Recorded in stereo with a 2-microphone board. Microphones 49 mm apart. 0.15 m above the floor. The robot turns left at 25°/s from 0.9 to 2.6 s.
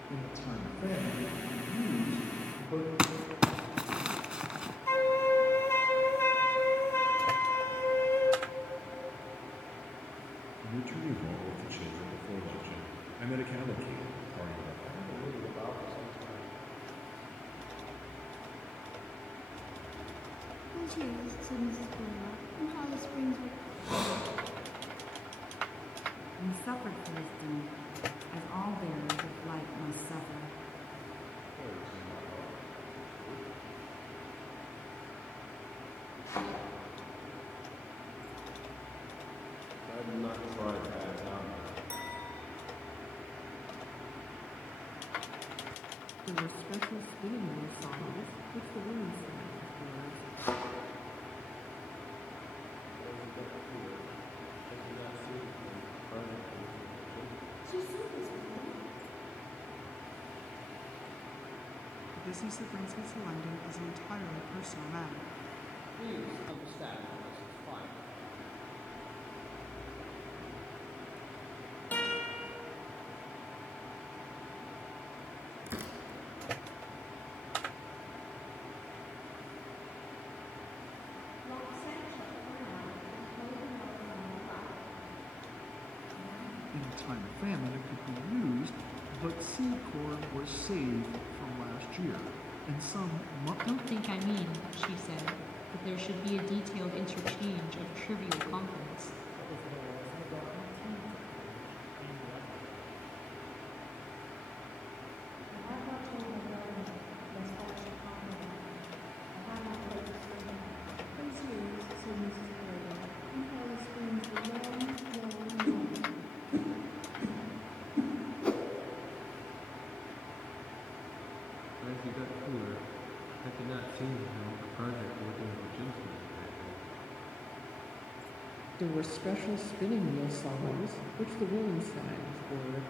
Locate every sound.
0.1 s a man speaking: 75° left, 6 m; by 2.9 s 30° left, 6 m
3.0 s crumpling: 20° right (ahead or behind), 0.8 m
4.9 s a flute: 60° left (ahead or behind), 1.4 m
10.6 s a man speaking: 50° right (ahead or behind), 3.5 m
14.8 s a man speaking: 20° left (ahead or behind), 5.5 m
20.7 s a woman speaking: 25° left (ahead or behind), 1.3 m
23.6 s a hiss: 10° right (ahead or behind), 6 m
26.4 s a woman speaking: 35° left (ahead or behind), 2.0 m
31.6 s a man speaking: centre (ahead or behind), 3.5 m
36.3 s a thud: 85° left, 6 m
39.8 s a man speaking: 5° right (ahead or behind), 5 m
41.9 s a clink: 55° right (ahead or behind), 4.5 m
46.3 s a woman speaking: 40° left (ahead or behind), 1.5 m
50.4 s a thud: 45° left (ahead or behind), 3.5 m
53.0 s a man speaking: 75° left (ahead or behind), 4.5 m
57.6 s a woman speaking: 80° left, 7.5 m
62.2 s a woman speaking: 10° left (ahead or behind), 1.5 m
66.0 s a man speaking: 30° right (ahead or behind), 5.5 m
71.9 s a guitar: 40° left (ahead or behind), 5.5 m
75.7 s tearing paper: 55° right (ahead or behind), 2.5 m
81.4 s a woman speaking: 55° left (ahead or behind), 6.5 m
86.7 s a man speaking: 30° right (ahead or behind), 1.2 m
93.6 s a woman speaking: 20° left (ahead or behind), 1.6 m
99.4 s a man speaking: 50° right (ahead or behind), 3 m
105.5 s a woman speaking: 80° right, 6.5 m
111.2 s a woman speaking: 55° right (ahead or behind), 3 m
115.6 s a whoosh: 55° right (ahead or behind), 3 m
118.4 s a whoosh: 25° left (ahead or behind), 1.1 m
121.8 s a man speaking: 30° right (ahead or behind), 1.9 m
128.8 s a woman speaking: 15° left (ahead or behind), 2.5 m